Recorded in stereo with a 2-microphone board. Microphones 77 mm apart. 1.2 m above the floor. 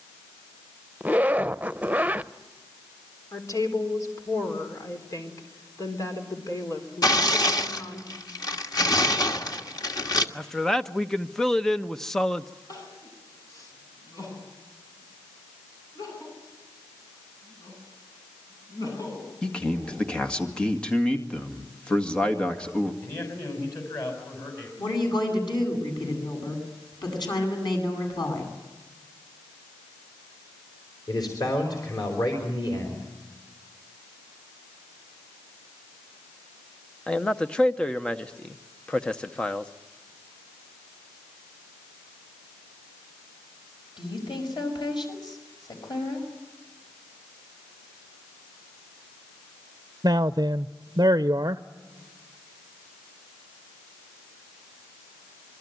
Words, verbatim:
Our table was poorer, I think, than that of the bailiff. After that, we can fill it in with solid... No. No. No. He came to the castle gate to meet them, for Zidok's oath. In the afternoon, he took her out for her date. What are you going to do? Repeated Milburn, but the Chinaman made no reply. It is bound to come out right in the end. I am not the traitor, Your Majesty, protested Files. Do you think so, Patience? Said Clara. Now then, there you are.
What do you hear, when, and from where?
1.0 s a zipper: 20° right (ahead or behind), 0.5 m
3.3 s a woman speaking: 50° left (ahead or behind), 4.5 m
7.0 s tearing paper: 55° left (ahead or behind), 1.5 m
10.3 s a man speaking: 5° left (ahead or behind), 0.7 m
12.7 s crying: 50° left (ahead or behind), 9.5 m
19.4 s a man speaking: 15° left (ahead or behind), 2.0 m
23.0 s a man speaking: 60° left (ahead or behind), 6 m
24.8 s a woman speaking: 70° left (ahead or behind), 8.5 m
31.1 s a man speaking: 65° left (ahead or behind), 4.5 m
37.1 s a man speaking: 15° left (ahead or behind), 0.9 m
44.0 s a woman speaking: 75° left (ahead or behind), 5.5 m
50.0 s a man speaking: 60° right (ahead or behind), 0.5 m